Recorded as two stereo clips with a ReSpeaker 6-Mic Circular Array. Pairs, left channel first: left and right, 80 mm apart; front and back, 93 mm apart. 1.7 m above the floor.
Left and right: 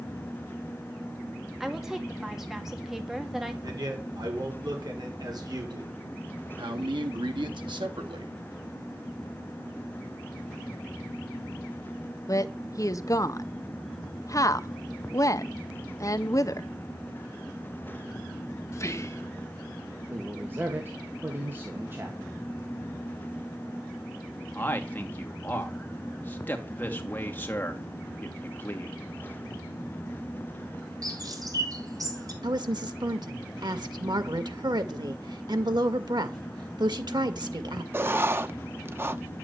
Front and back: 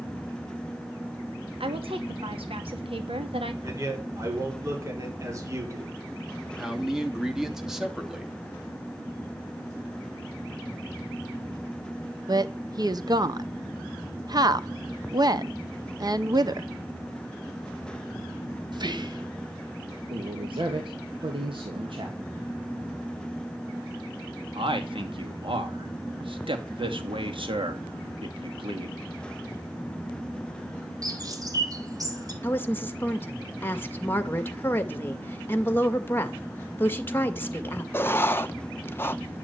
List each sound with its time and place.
1.6 s a woman speaking: 175° right, 2.5 m
3.6 s a man speaking: 125° right, 6 m
6.6 s a man speaking: 95° right, 3 m
12.3 s a woman speaking: 135° left, 1.1 m
18.7 s whispering: 145° left, 1.9 m
20.1 s a man speaking: 155° right, 2.5 m
24.6 s a man speaking: 155° left, 2.5 m
31.0 s a bird: 130° right, 2.5 m
32.4 s a woman speaking: 65° right, 2.0 m
37.9 s writing: 50° right, 0.9 m